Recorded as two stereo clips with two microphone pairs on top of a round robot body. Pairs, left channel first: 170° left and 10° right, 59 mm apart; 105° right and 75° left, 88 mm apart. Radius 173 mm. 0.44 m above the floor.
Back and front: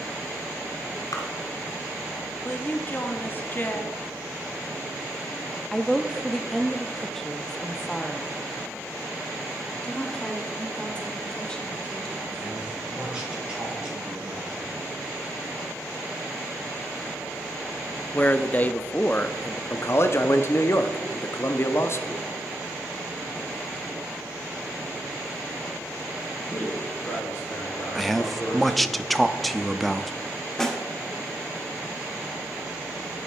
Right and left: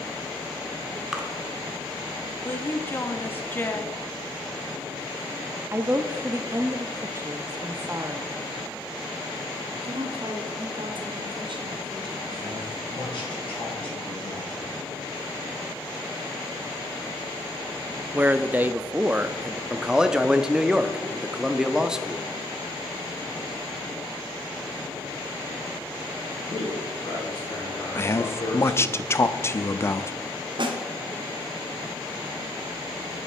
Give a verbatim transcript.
Will you join us, Jack? I vote for the end of pictures. I'm sorry. You don't play with any thoughts on the question. Where the day before? From college, I went to New York, to Columbia Law School. I have much to talk to you about.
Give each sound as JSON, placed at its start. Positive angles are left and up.
{"t": 1.1, "sound": "a splash", "azimuth_deg": 165, "distance_m": 2.0}
{"t": 2.4, "sound": "a woman speaking", "azimuth_deg": -140, "distance_m": 1.6}
{"t": 5.7, "sound": "a woman speaking", "azimuth_deg": 70, "distance_m": 0.9}
{"t": 9.8, "sound": "a woman speaking", "azimuth_deg": 90, "distance_m": 2.0}
{"t": 12.3, "sound": "a man speaking", "azimuth_deg": -80, "distance_m": 5.0}
{"t": 18.1, "sound": "a man speaking", "azimuth_deg": 135, "distance_m": 0.7}
{"t": 19.7, "sound": "a man speaking", "azimuth_deg": 165, "distance_m": 1.1}
{"t": 26.4, "sound": "a man speaking", "azimuth_deg": -135, "distance_m": 5.0}
{"t": 27.9, "sound": "a man speaking", "azimuth_deg": -85, "distance_m": 0.9}
{"t": 30.6, "sound": "a snare drum", "azimuth_deg": 85, "distance_m": 1.7}